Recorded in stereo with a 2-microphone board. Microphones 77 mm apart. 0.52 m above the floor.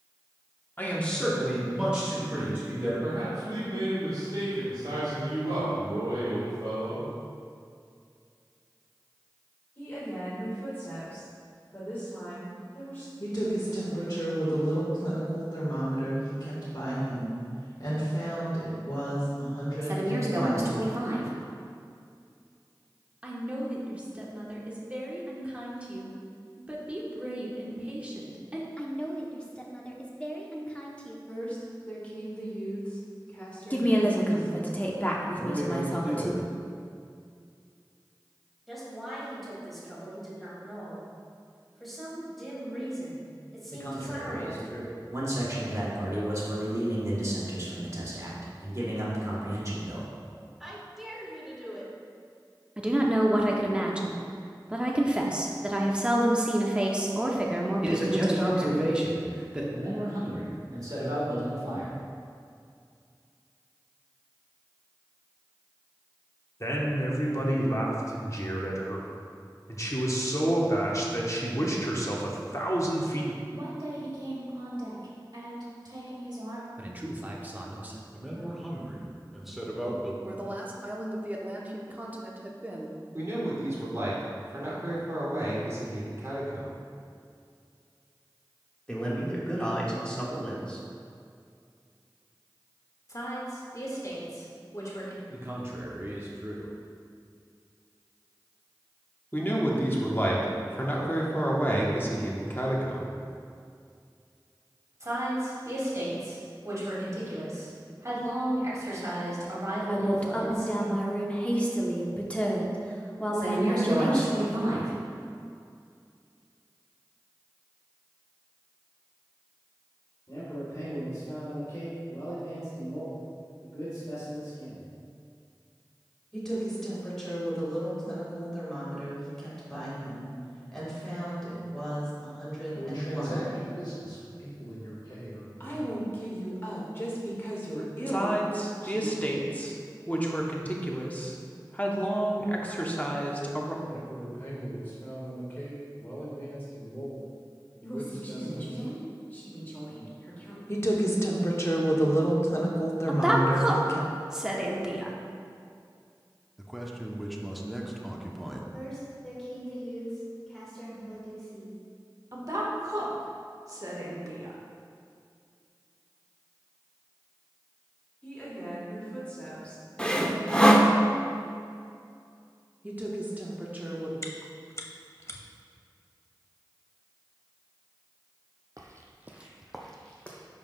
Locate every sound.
0.8 s a man speaking: 25° left (ahead or behind), 1.0 m; by 2.9 s 20° right (ahead or behind), 3 m
3.0 s a man speaking: 75° right (ahead or behind), 2 m
9.8 s a woman speaking: 25° left (ahead or behind), 2.5 m
13.2 s a woman speaking: 50° left (ahead or behind), 1.3 m
19.8 s a woman speaking: 40° right (ahead or behind), 1.3 m
23.2 s a woman speaking: 15° right (ahead or behind), 1.0 m
28.8 s a woman speaking: 15° left (ahead or behind), 0.7 m
31.3 s a woman speaking: 20° left (ahead or behind), 1.2 m
33.7 s a woman speaking: 20° left (ahead or behind), 0.7 m
35.4 s a man speaking: 10° right (ahead or behind), 1.2 m
38.7 s a woman speaking: centre (ahead or behind), 2.5 m
43.7 s a man speaking: 35° left (ahead or behind), 1.2 m
45.1 s a man speaking: 45° right (ahead or behind), 1.7 m
50.6 s a woman speaking: 5° right (ahead or behind), 1.4 m
52.8 s a woman speaking: 15° right (ahead or behind), 0.6 m
57.8 s a man speaking: 15° right (ahead or behind), 1.0 m
59.7 s a man speaking: 50° right (ahead or behind), 2 m
66.6 s a man speaking: 40° left (ahead or behind), 0.9 m
73.5 s a woman speaking: 65° right (ahead or behind), 2 m
76.8 s a man speaking: 20° right (ahead or behind), 0.8 m
78.1 s a man speaking: 5° right (ahead or behind), 1.2 m
80.2 s a woman speaking: 20° right (ahead or behind), 0.8 m
83.1 s a man speaking: 40° right (ahead or behind), 1.9 m
88.9 s a man speaking: 15° left (ahead or behind), 1.3 m
93.1 s a woman speaking: 45° left (ahead or behind), 1.4 m
95.3 s a man speaking: 30° right (ahead or behind), 0.7 m
99.3 s a man speaking: 25° left (ahead or behind), 0.9 m
105.0 s a woman speaking: 45° right (ahead or behind), 2.5 m
109.9 s a woman speaking: 15° left (ahead or behind), 0.8 m
113.3 s a woman speaking: 65° right (ahead or behind), 2 m
120.3 s a man speaking: 50° left (ahead or behind), 2 m
126.3 s a woman speaking: 5° left (ahead or behind), 2.5 m
132.7 s a man speaking: 55° left (ahead or behind), 1.4 m
135.6 s a woman speaking: 30° left (ahead or behind), 1.5 m
138.1 s a woman speaking: 20° left (ahead or behind), 0.7 m
143.8 s a man speaking: 25° left (ahead or behind), 2.5 m
147.8 s a woman speaking: 20° left (ahead or behind), 1.7 m
150.7 s a woman speaking: 35° left (ahead or behind), 0.9 m
153.1 s a woman speaking: 10° right (ahead or behind), 0.8 m
156.6 s a man speaking: centre (ahead or behind), 0.7 m
158.7 s a woman speaking: 5° left (ahead or behind), 1.4 m
162.3 s a woman speaking: 50° right (ahead or behind), 1.3 m
168.2 s a woman speaking: 15° left (ahead or behind), 1.8 m
170.0 s sawing: 15° left (ahead or behind), 0.5 m
172.8 s a woman speaking: 20° right (ahead or behind), 1.0 m
174.2 s chewing: 40° left (ahead or behind), 0.6 m
178.8 s footsteps: 50° right (ahead or behind), 0.8 m; by 180.4 s 15° left (ahead or behind), 1.3 m